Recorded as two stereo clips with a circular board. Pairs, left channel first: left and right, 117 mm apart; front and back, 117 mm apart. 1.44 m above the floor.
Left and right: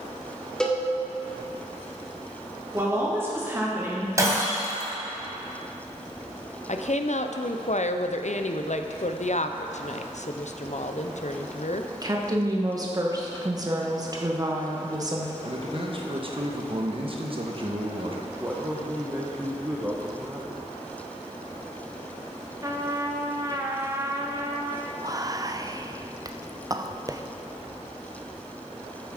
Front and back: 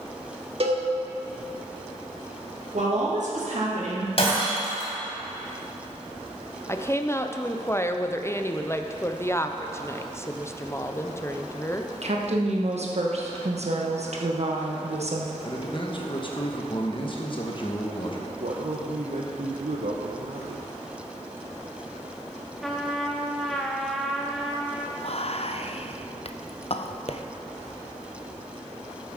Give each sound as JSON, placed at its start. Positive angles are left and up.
{"t": 0.6, "sound": "a cowbell", "azimuth_deg": 175, "distance_m": 1.4}
{"t": 2.7, "sound": "a woman speaking", "azimuth_deg": -160, "distance_m": 2.5}
{"t": 4.2, "sound": "breaking glass", "azimuth_deg": -25, "distance_m": 2.5}
{"t": 6.7, "sound": "a woman speaking", "azimuth_deg": 70, "distance_m": 0.6}
{"t": 12.0, "sound": "a woman speaking", "azimuth_deg": -150, "distance_m": 1.4}
{"t": 15.4, "sound": "a man speaking", "azimuth_deg": -45, "distance_m": 1.2}
{"t": 18.4, "sound": "a man speaking", "azimuth_deg": -160, "distance_m": 1.0}
{"t": 22.6, "sound": "a trumpet", "azimuth_deg": -85, "distance_m": 0.9}
{"t": 25.0, "sound": "whispering", "azimuth_deg": -30, "distance_m": 0.5}